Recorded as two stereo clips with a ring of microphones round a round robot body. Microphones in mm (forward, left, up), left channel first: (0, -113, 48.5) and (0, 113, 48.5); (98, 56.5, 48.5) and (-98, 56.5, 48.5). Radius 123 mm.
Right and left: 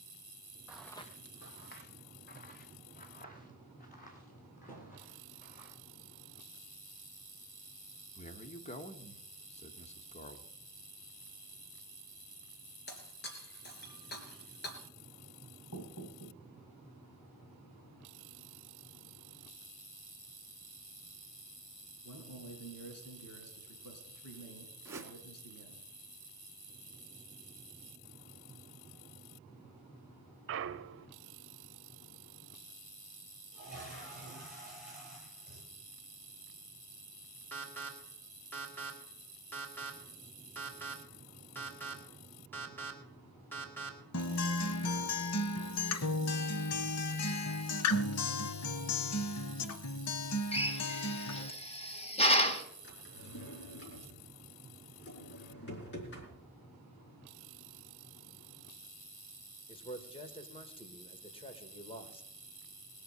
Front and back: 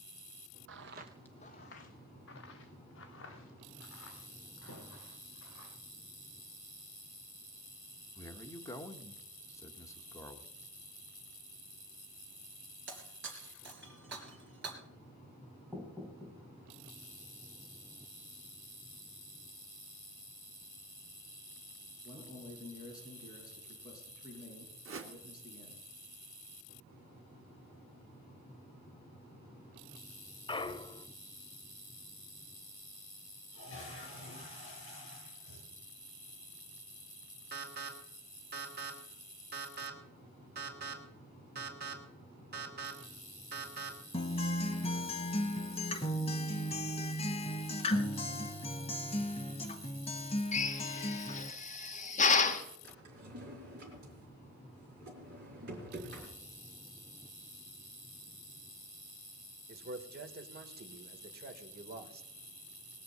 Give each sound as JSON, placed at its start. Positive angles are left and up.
{"t": 0.7, "sound": "footsteps", "azimuth_deg": 175, "distance_m": 0.8}
{"t": 4.7, "sound": "a thud", "azimuth_deg": -35, "distance_m": 5.5}
{"t": 8.2, "sound": "a man speaking", "azimuth_deg": -65, "distance_m": 1.1}
{"t": 12.9, "sound": "breaking glass", "azimuth_deg": -140, "distance_m": 3.0}
{"t": 15.7, "sound": "knocking", "azimuth_deg": -100, "distance_m": 3.0}
{"t": 22.0, "sound": "a man speaking", "azimuth_deg": -75, "distance_m": 5.0}
{"t": 24.9, "sound": "a whoosh", "azimuth_deg": 170, "distance_m": 2.0}
{"t": 30.5, "sound": "a clunk", "azimuth_deg": 65, "distance_m": 0.8}
{"t": 33.5, "sound": "a toilet flushing", "azimuth_deg": -30, "distance_m": 9.5}
{"t": 37.5, "sound": "an alarm", "azimuth_deg": -170, "distance_m": 3.0}
{"t": 44.1, "sound": "a guitar", "azimuth_deg": -65, "distance_m": 0.8}
{"t": 50.5, "sound": "a drill", "azimuth_deg": -35, "distance_m": 1.5}
{"t": 52.8, "sound": "a drawer", "azimuth_deg": -130, "distance_m": 4.5}
{"t": 59.7, "sound": "a man speaking", "azimuth_deg": -150, "distance_m": 1.7}